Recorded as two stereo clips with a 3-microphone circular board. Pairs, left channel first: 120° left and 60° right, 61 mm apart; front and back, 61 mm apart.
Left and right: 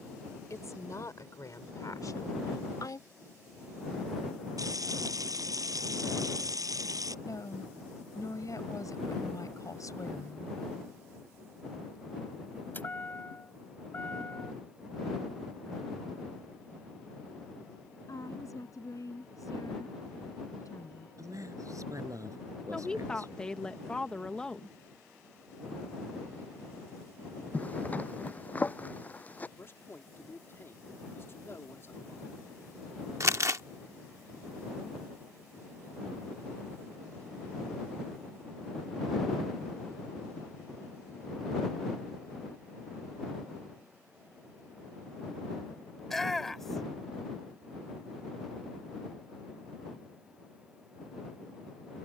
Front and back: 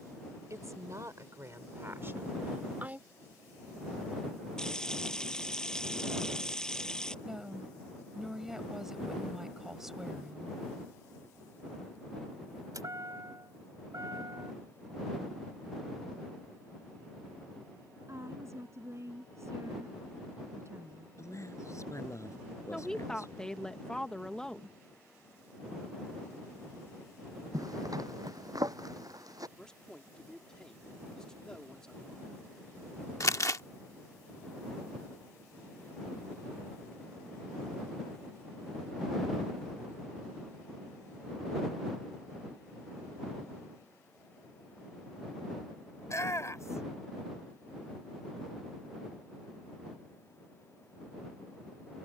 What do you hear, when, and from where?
0.5 s a woman speaking: 155° left; by 3.0 s 120° left
4.6 s frying: 75° right
7.2 s a woman speaking: 95° left
12.7 s a chime: 175° left
18.1 s a woman speaking: 145° left
21.2 s a man speaking: 35° right
22.7 s a woman speaking: 65° left
27.5 s a zipper: 175° right
29.6 s a man speaking: 80° left
33.2 s crumpling: 25° right
46.0 s a shout: 35° left